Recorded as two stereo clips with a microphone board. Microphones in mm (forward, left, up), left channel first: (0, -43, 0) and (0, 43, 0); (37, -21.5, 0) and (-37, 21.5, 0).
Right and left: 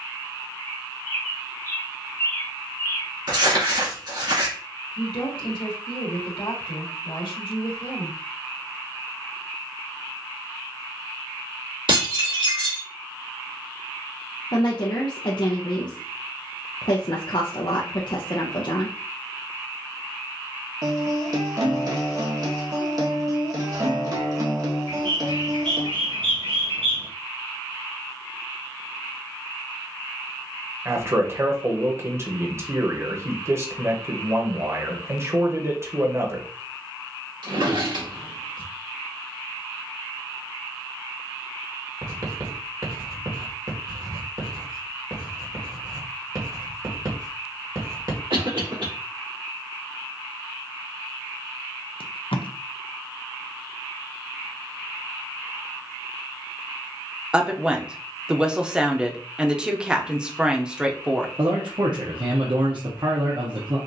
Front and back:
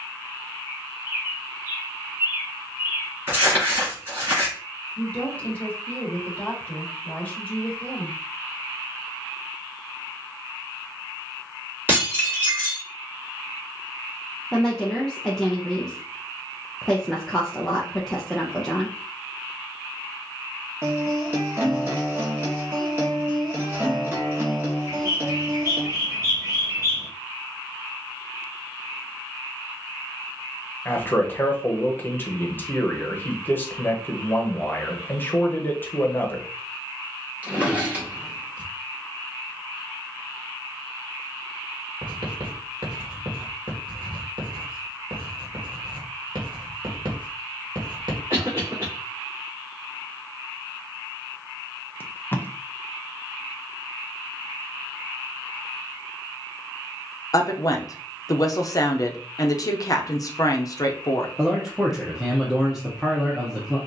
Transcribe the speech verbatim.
You don't interfere with the doctor. Why should you with him? When my dinner's at Danny Reeves. Place must cost a lot, protested Uncle John. After a careful look into the interior, he disconnected one wire and shorted it to another. Up it went. The whistle sounded, and the two captains sprang straight forth. A large portrait of him adorns the parlor of the club.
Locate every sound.
0.7 s a bird: 145° right, 1.5 m
3.3 s crumpling: 90° left, 2.5 m
5.0 s a woman speaking: 100° right, 1.9 m
11.9 s dishes clattering: 85° left, 3 m
14.5 s a woman speaking: 115° right, 0.8 m
20.8 s a guitar: 95° left, 1.4 m
24.9 s a bird: 95° left, 1.4 m
30.9 s a man speaking: 35° left, 1.1 m
37.4 s a drawer: 75° left, 3 m
42.0 s writing: 125° left, 1.5 m
48.3 s a cough: 90° left, 2.5 m
52.0 s tape being pulled: 95° right, 0.6 m
57.3 s a woman speaking: 10° left, 0.7 m
61.4 s a man speaking: 65° left, 1.0 m